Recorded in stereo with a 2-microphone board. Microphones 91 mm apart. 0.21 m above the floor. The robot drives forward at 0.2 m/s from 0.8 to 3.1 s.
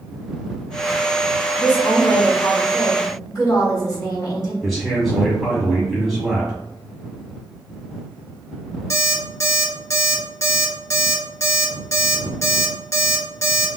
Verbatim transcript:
This old lady called a kid. Goodall is his name, ain't it? His hands lay idly in his lap.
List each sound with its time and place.
1.6 s a woman speaking: 40° left (ahead or behind), 1.7 m
4.6 s a man speaking: centre (ahead or behind), 1.5 m
8.9 s an alarm clock: 35° left (ahead or behind), 1.2 m